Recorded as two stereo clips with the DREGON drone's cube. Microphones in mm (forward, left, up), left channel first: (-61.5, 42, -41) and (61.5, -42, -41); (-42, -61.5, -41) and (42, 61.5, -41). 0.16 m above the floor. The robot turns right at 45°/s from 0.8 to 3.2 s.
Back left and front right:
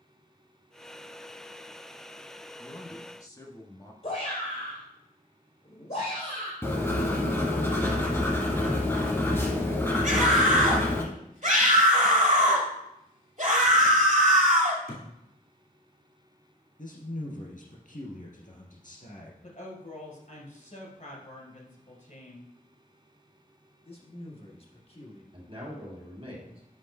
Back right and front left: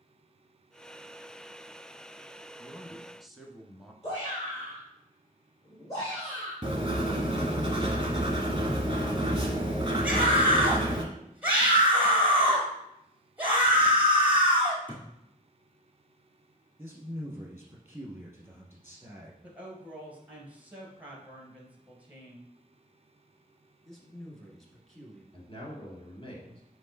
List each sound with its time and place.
2.6 s a man speaking: 115° left, 1.1 m; by 3.9 s 145° left, 1.1 m
4.0 s a shout: 170° left, 3 m
6.6 s writing: 80° left, 1.4 m
10.0 s a scream: 20° right, 2 m
14.9 s a thud: 155° left, 3 m
16.8 s a man speaking: 130° left, 3 m
19.4 s a woman speaking: 135° left, 2 m
23.9 s a man speaking: 150° left, 1.8 m
25.3 s a man speaking: 80° right, 2.5 m